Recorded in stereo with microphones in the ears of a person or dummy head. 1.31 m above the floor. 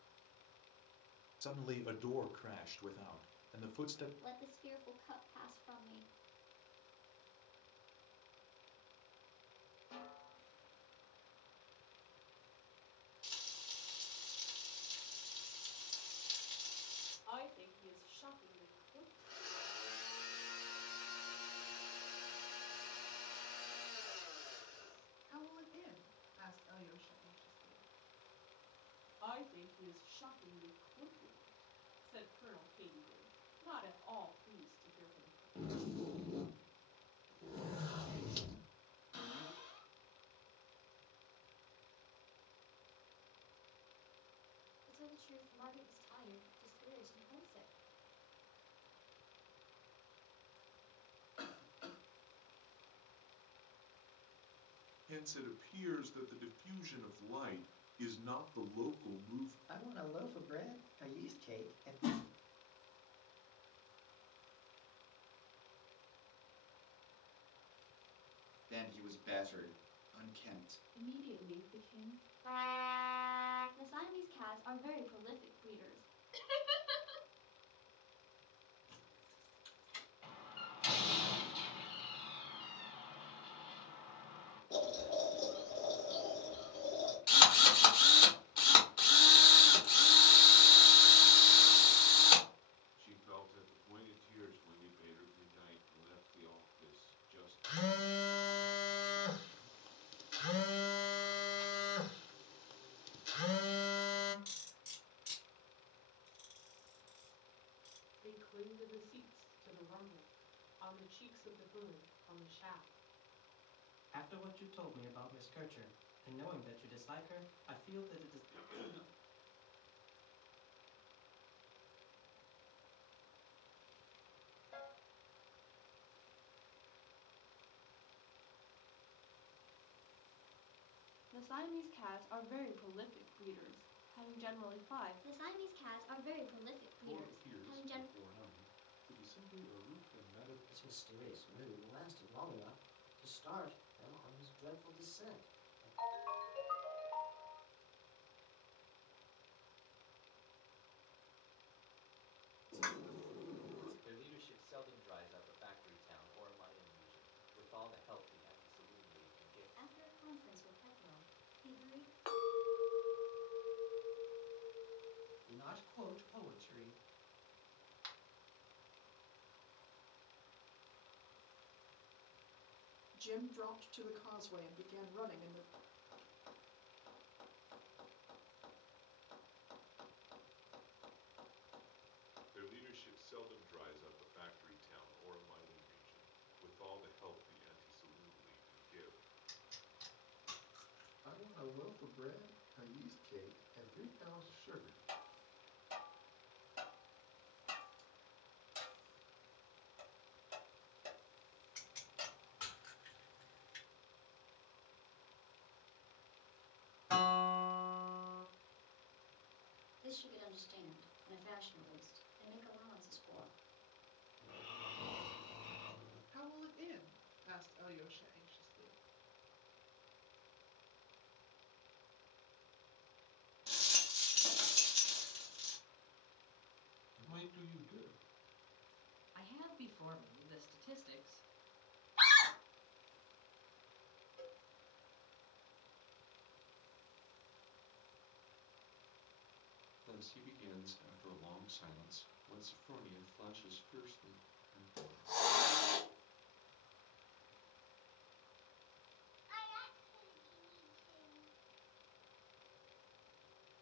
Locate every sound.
1.4 s a man speaking: 25° left (ahead or behind), 0.5 m
4.2 s a woman speaking: 20° left (ahead or behind), 0.6 m
9.9 s a snare drum: 40° left (ahead or behind), 0.8 m
13.2 s frying: 25° right (ahead or behind), 1.0 m
17.3 s a woman speaking: 5° left (ahead or behind), 1.3 m
19.2 s a blender: 40° left (ahead or behind), 1.5 m
25.3 s a woman speaking: 25° right (ahead or behind), 1.5 m
29.2 s a woman speaking: 15° right (ahead or behind), 1.0 m
35.5 s a zipper: 20° right (ahead or behind), 0.7 m
39.1 s a cupboard door: 20° right (ahead or behind), 1.6 m
44.9 s a woman speaking: 25° left (ahead or behind), 1.2 m
51.4 s a cough: 25° left (ahead or behind), 1.3 m
55.1 s a man speaking: 60° right (ahead or behind), 0.5 m
59.7 s a man speaking: centre (ahead or behind), 0.8 m
62.0 s a whoosh: 50° left (ahead or behind), 0.9 m
68.7 s a man speaking: 60° right (ahead or behind), 0.6 m
71.0 s a woman speaking: 40° right (ahead or behind), 0.8 m
72.4 s a trumpet: 30° right (ahead or behind), 0.5 m
73.8 s a woman speaking: 20° right (ahead or behind), 1.1 m
76.3 s laughter: centre (ahead or behind), 1.0 m
78.9 s keys jangling: 35° right (ahead or behind), 1.3 m
80.2 s a door slam: 10° right (ahead or behind), 1.7 m
84.7 s boiling: 20° left (ahead or behind), 1.2 m
87.3 s a drill: 25° left (ahead or behind), 0.8 m
93.0 s a man speaking: 60° right (ahead or behind), 0.6 m
97.6 s a phone buzzing: 25° left (ahead or behind), 0.5 m
104.5 s cutlery clinking: 10° right (ahead or behind), 1.8 m
108.2 s a woman speaking: 35° left (ahead or behind), 1.3 m
114.1 s a man speaking: 10° left (ahead or behind), 1.4 m
118.5 s a cough: 10° right (ahead or behind), 0.6 m
124.7 s a piano: centre (ahead or behind), 0.7 m
131.3 s a woman speaking: 10° left (ahead or behind), 0.6 m
135.2 s a woman speaking: 55° right (ahead or behind), 0.5 m
137.0 s a man speaking: 30° right (ahead or behind), 0.9 m
140.7 s a man speaking: 20° right (ahead or behind), 1.6 m
146.0 s a ringtone: centre (ahead or behind), 1.6 m
152.7 s a pop: 15° right (ahead or behind), 0.7 m
154.0 s a man speaking: 10° right (ahead or behind), 1.4 m
159.7 s a woman speaking: 40° left (ahead or behind), 1.3 m
162.3 s a clink: 35° left (ahead or behind), 0.5 m
165.5 s a woman speaking: 80° right, 1.2 m
168.0 s a finger snap: 70° right (ahead or behind), 0.6 m
173.1 s a woman speaking: 75° right (ahead or behind), 0.8 m
175.7 s tapping: 5° left (ahead or behind), 0.8 m
182.5 s a man speaking: centre (ahead or behind), 0.9 m
189.5 s a pop: 55° right (ahead or behind), 1.1 m
191.2 s a man speaking: 50° right (ahead or behind), 0.8 m
195.1 s tapping: 40° right (ahead or behind), 0.8 m
201.8 s a pop: 5° left (ahead or behind), 1.6 m
207.1 s a guitar: 10° right (ahead or behind), 1.7 m
210.0 s a woman speaking: 65° right (ahead or behind), 1.2 m
214.4 s snoring: 25° left (ahead or behind), 1.3 m
216.3 s a woman speaking: 35° right (ahead or behind), 0.6 m
223.7 s a rattle: 30° right (ahead or behind), 0.5 m
227.2 s a man speaking: 15° right (ahead or behind), 1.6 m
229.3 s a man speaking: 70° right (ahead or behind), 0.5 m
232.2 s a scream: 40° right (ahead or behind), 0.7 m
234.4 s a cowbell: 40° right (ahead or behind), 0.6 m
240.1 s a man speaking: 35° left (ahead or behind), 0.8 m
245.0 s a hiss: 60° left (ahead or behind), 0.7 m
249.5 s a child speaking: 15° right (ahead or behind), 1.6 m